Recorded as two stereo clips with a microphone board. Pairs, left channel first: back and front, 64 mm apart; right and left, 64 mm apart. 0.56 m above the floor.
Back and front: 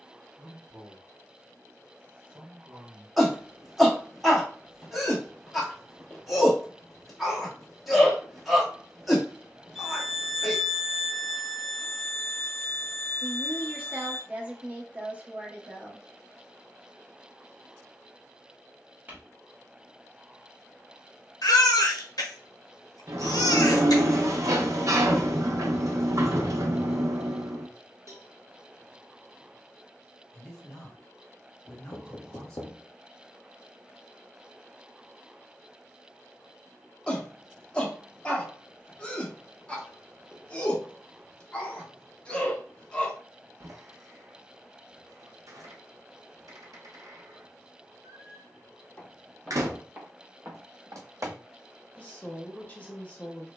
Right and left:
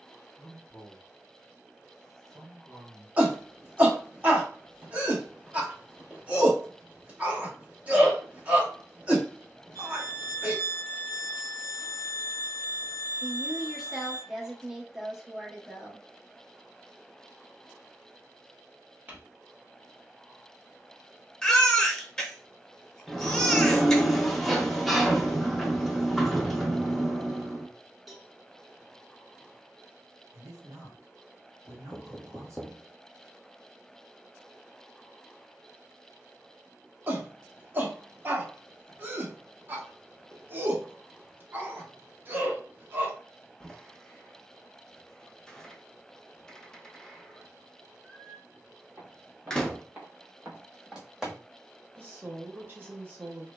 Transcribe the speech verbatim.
Do you yourselves designate those who are to go? And if not, would no hope also? The soul, which is in the soul of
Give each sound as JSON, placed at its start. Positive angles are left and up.
{"t": 0.4, "sound": "a man speaking", "azimuth_deg": -30, "distance_m": 1.0}
{"t": 3.2, "sound": "a shout", "azimuth_deg": 85, "distance_m": 0.8}
{"t": 9.8, "sound": "a violin", "azimuth_deg": 85, "distance_m": 0.6}
{"t": 13.2, "sound": "a woman speaking", "azimuth_deg": 15, "distance_m": 0.6}
{"t": 19.1, "sound": "crumpling", "azimuth_deg": 45, "distance_m": 1.0}
{"t": 21.4, "sound": "a baby crying", "azimuth_deg": -170, "distance_m": 0.6}
{"t": 23.1, "sound": "a sliding door", "azimuth_deg": -5, "distance_m": 0.5}
{"t": 28.1, "sound": "a cowbell", "azimuth_deg": 5, "distance_m": 1.0}
{"t": 30.3, "sound": "a man speaking", "azimuth_deg": 105, "distance_m": 1.2}
{"t": 31.7, "sound": "knocking", "azimuth_deg": -165, "distance_m": 0.7}
{"t": 37.1, "sound": "a shout", "azimuth_deg": 120, "distance_m": 0.7}
{"t": 43.6, "sound": "a door slam", "azimuth_deg": -15, "distance_m": 0.5}
{"t": 49.0, "sound": "footsteps", "azimuth_deg": 130, "distance_m": 0.7}
{"t": 52.0, "sound": "a woman speaking", "azimuth_deg": 130, "distance_m": 0.8}